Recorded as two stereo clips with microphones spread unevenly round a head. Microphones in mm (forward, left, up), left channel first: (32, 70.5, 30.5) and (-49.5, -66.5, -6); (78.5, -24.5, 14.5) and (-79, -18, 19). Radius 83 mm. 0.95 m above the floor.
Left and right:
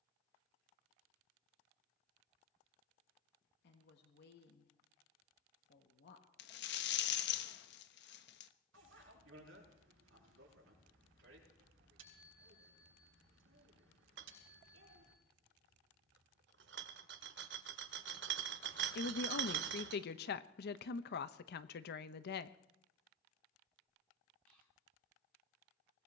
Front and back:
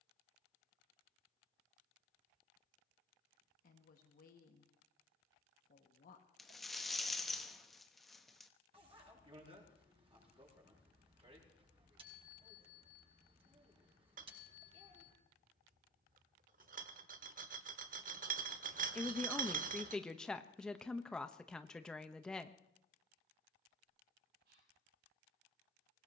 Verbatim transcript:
and was waiting for what? You wanna do it? Uh, go for it, man. Ready? It was the only three-figure check which had come across the counter during the day.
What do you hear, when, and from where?
3.6 s a woman speaking: 30° left, 1.8 m
6.4 s a rattle: 85° left, 0.9 m
8.7 s a bicycle bell: 125° right, 7.5 m
14.2 s a rattle: 145° right, 1.2 m
18.9 s a woman speaking: 80° left, 1.0 m
24.4 s whispering: 145° left, 8 m